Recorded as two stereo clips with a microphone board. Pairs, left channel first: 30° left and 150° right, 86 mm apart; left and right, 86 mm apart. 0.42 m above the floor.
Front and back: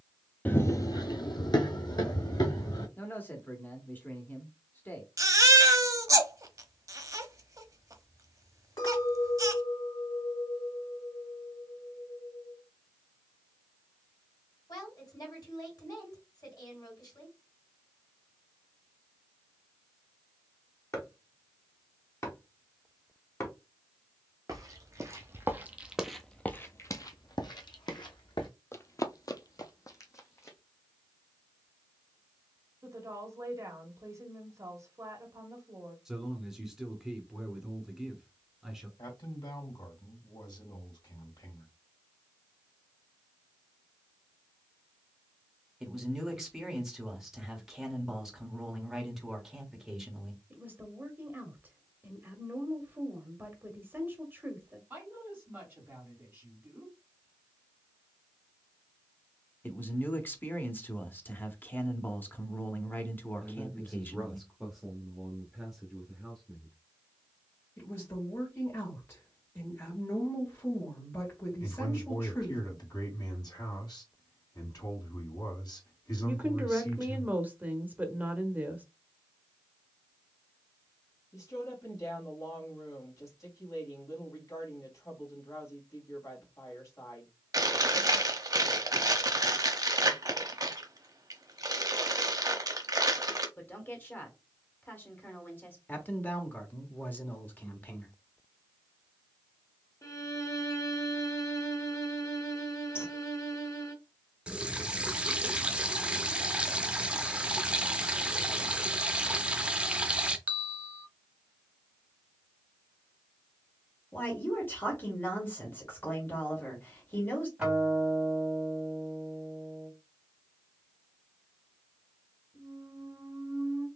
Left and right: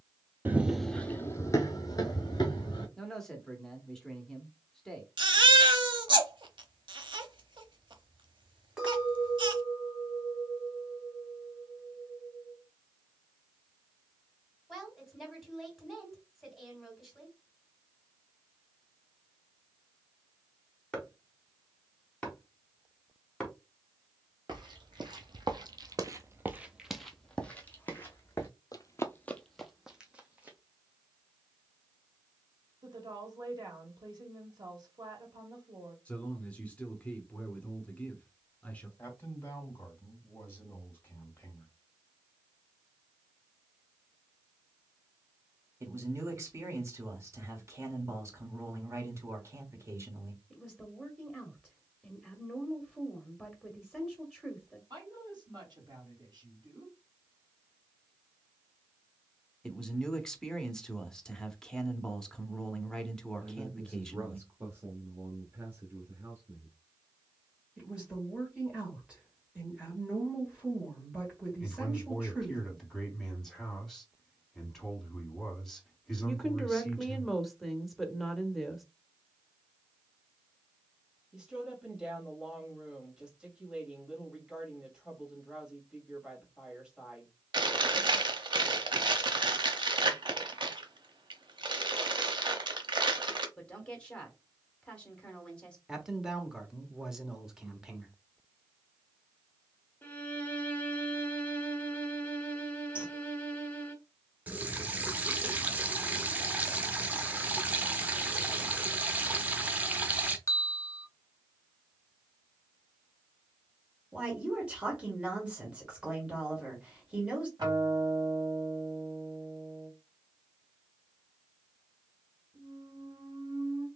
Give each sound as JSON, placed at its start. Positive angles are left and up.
{"t": 0.5, "sound": "running footsteps", "azimuth_deg": -30, "distance_m": 0.6}
{"t": 3.0, "sound": "a man speaking", "azimuth_deg": 15, "distance_m": 0.8}
{"t": 5.2, "sound": "a baby crying", "azimuth_deg": -105, "distance_m": 0.8}
{"t": 8.8, "sound": "a clink", "azimuth_deg": -5, "distance_m": 1.7}
{"t": 14.7, "sound": "a woman speaking", "azimuth_deg": 0, "distance_m": 2.5}
{"t": 20.9, "sound": "chopping", "azimuth_deg": 20, "distance_m": 1.3}
{"t": 24.5, "sound": "footsteps", "azimuth_deg": -110, "distance_m": 1.1}
{"t": 28.7, "sound": "running footsteps", "azimuth_deg": 75, "distance_m": 0.6}
{"t": 32.8, "sound": "a woman speaking", "azimuth_deg": -105, "distance_m": 1.4}
{"t": 36.0, "sound": "a man speaking", "azimuth_deg": 135, "distance_m": 1.3}
{"t": 39.0, "sound": "a man speaking", "azimuth_deg": 25, "distance_m": 2.0}
{"t": 45.8, "sound": "a man speaking", "azimuth_deg": -65, "distance_m": 1.4}
{"t": 50.5, "sound": "a woman speaking", "azimuth_deg": -165, "distance_m": 1.0}
{"t": 54.9, "sound": "a woman speaking", "azimuth_deg": -90, "distance_m": 2.5}
{"t": 59.6, "sound": "a man speaking", "azimuth_deg": 20, "distance_m": 0.8}
{"t": 63.4, "sound": "a man speaking", "azimuth_deg": -60, "distance_m": 0.9}
{"t": 67.8, "sound": "a woman speaking", "azimuth_deg": -20, "distance_m": 1.9}
{"t": 71.6, "sound": "a man speaking", "azimuth_deg": 5, "distance_m": 2.5}
{"t": 76.3, "sound": "a woman speaking", "azimuth_deg": 180, "distance_m": 0.8}
{"t": 81.3, "sound": "a woman speaking", "azimuth_deg": -10, "distance_m": 2.0}
{"t": 87.5, "sound": "chewing", "azimuth_deg": -110, "distance_m": 0.7}
{"t": 93.6, "sound": "a woman speaking", "azimuth_deg": 35, "distance_m": 1.3}
{"t": 95.9, "sound": "a man speaking", "azimuth_deg": -10, "distance_m": 1.0}
{"t": 100.0, "sound": "a violin", "azimuth_deg": 35, "distance_m": 0.8}
{"t": 103.0, "sound": "a bird", "azimuth_deg": -20, "distance_m": 0.7}
{"t": 104.5, "sound": "a running tap", "azimuth_deg": -100, "distance_m": 0.6}
{"t": 110.5, "sound": "a bell", "azimuth_deg": 140, "distance_m": 0.6}
{"t": 114.1, "sound": "a woman speaking", "azimuth_deg": -20, "distance_m": 1.6}
{"t": 117.6, "sound": "a guitar", "azimuth_deg": -75, "distance_m": 2.5}
{"t": 122.5, "sound": "a squeak", "azimuth_deg": -80, "distance_m": 2.5}